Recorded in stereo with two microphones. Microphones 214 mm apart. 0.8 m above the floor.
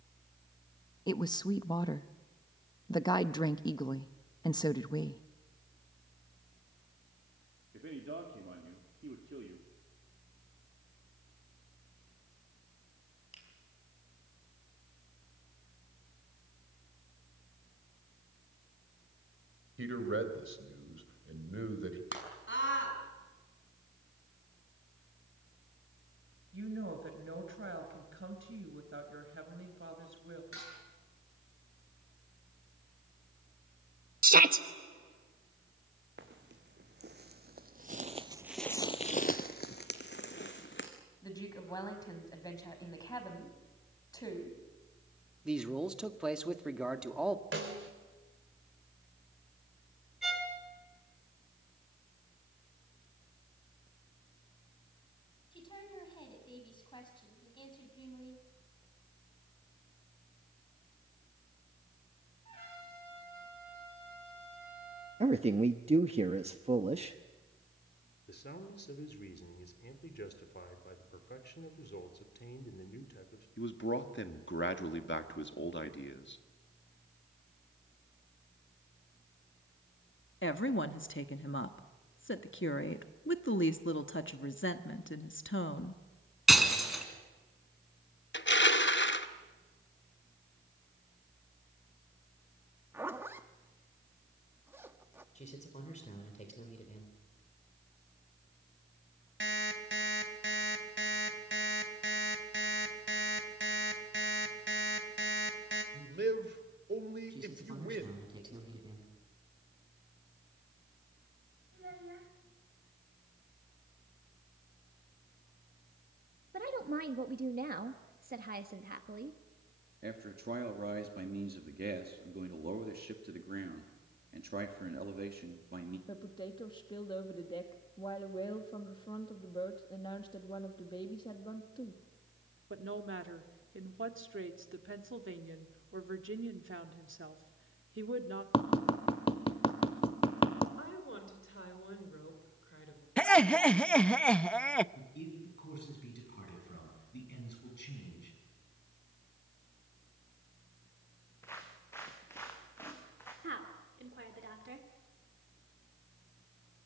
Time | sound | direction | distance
1.1 | a woman speaking | 20° left (ahead or behind) | 0.6 m
7.7 | a man speaking | 60° right (ahead or behind) | 1.9 m
13.3 | a finger snap | 30° left (ahead or behind) | 5.5 m
19.8 | a man speaking | 70° right (ahead or behind) | 3 m
22.1 | a scream | 60° left (ahead or behind) | 6 m
26.5 | a woman speaking | 70° right (ahead or behind) | 4.5 m
30.5 | dishes clattering | 85° left | 9.5 m
34.2 | a shout | 40° right (ahead or behind) | 1.2 m
36.2 | footsteps | 55° right (ahead or behind) | 3 m
41.2 | a woman speaking | 20° left (ahead or behind) | 4.5 m
45.5 | a man speaking | 5° right (ahead or behind) | 1.6 m
47.5 | a snare drum | 65° right (ahead or behind) | 3.5 m
50.2 | a violin | centre (ahead or behind) | 4 m
55.5 | a woman speaking | 20° left (ahead or behind) | 6 m
62.5 | a trumpet | 25° left (ahead or behind) | 9.5 m
65.2 | a man speaking | 30° right (ahead or behind) | 0.8 m
68.3 | a man speaking | 50° left (ahead or behind) | 2.5 m
73.6 | a man speaking | 60° left (ahead or behind) | 1.5 m
80.4 | a woman speaking | 65° left (ahead or behind) | 1.1 m
86.5 | breaking glass | centre (ahead or behind) | 2.5 m
88.3 | crushing | 60° left (ahead or behind) | 0.9 m
92.9 | a zipper | 10° right (ahead or behind) | 1.2 m
95.3 | a man speaking | 35° left (ahead or behind) | 3.5 m
99.4 | an alarm clock | 60° right (ahead or behind) | 3 m
105.9 | a man speaking | 55° right (ahead or behind) | 2.5 m
107.3 | a man speaking | 20° right (ahead or behind) | 7 m
111.7 | a child speaking | 60° right (ahead or behind) | 3.5 m
116.5 | a woman speaking | 45° right (ahead or behind) | 1.1 m
120.0 | a man speaking | 45° right (ahead or behind) | 1.9 m
126.1 | a woman speaking | 20° left (ahead or behind) | 1.5 m
132.7 | a woman speaking | 70° right (ahead or behind) | 1.8 m
138.5 | tapping | 25° left (ahead or behind) | 1.0 m
140.8 | a woman speaking | 75° left (ahead or behind) | 3.5 m
143.2 | laughter | 5° left (ahead or behind) | 0.5 m
144.9 | a man speaking | 55° left (ahead or behind) | 7.5 m
151.4 | footsteps | 10° left (ahead or behind) | 4 m
153.4 | a woman speaking | 60° right (ahead or behind) | 2 m